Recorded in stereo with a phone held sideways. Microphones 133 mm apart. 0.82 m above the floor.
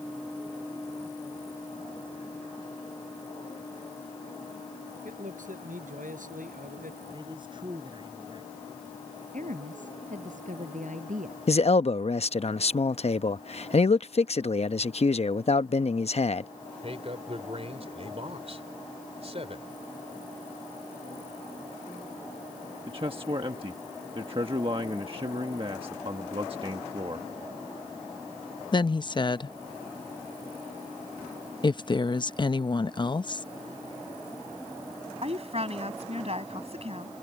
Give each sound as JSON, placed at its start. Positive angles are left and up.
{"t": 5.0, "sound": "a man speaking", "side_deg": -85}
{"t": 7.1, "sound": "a man speaking", "side_deg": -35}
{"t": 9.3, "sound": "a woman speaking", "side_deg": -75}
{"t": 11.5, "sound": "a man speaking", "side_deg": 50}
{"t": 16.8, "sound": "a man speaking", "side_deg": -50}
{"t": 22.9, "sound": "a man speaking", "side_deg": -40}
{"t": 28.7, "sound": "a woman speaking", "side_deg": 35}
{"t": 35.2, "sound": "a woman speaking", "side_deg": -50}